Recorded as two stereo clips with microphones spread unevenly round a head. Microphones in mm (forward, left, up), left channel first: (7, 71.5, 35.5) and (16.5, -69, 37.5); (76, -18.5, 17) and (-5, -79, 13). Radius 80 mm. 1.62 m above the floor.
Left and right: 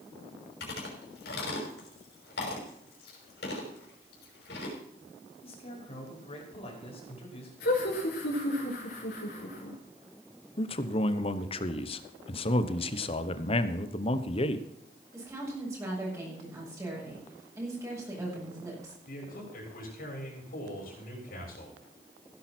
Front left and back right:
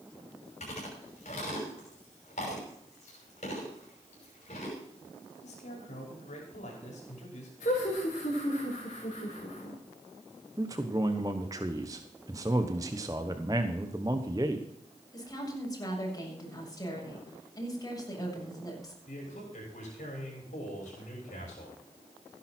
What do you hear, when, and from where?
0.6 s chewing: 85° left, 5.5 m
5.4 s a man speaking: 45° left, 5.5 m
7.6 s laughter: 85° left, 4.5 m
10.6 s a man speaking: 145° left, 1.1 m
15.1 s a woman speaking: 15° right, 7.5 m
19.1 s a man speaking: 70° left, 6.5 m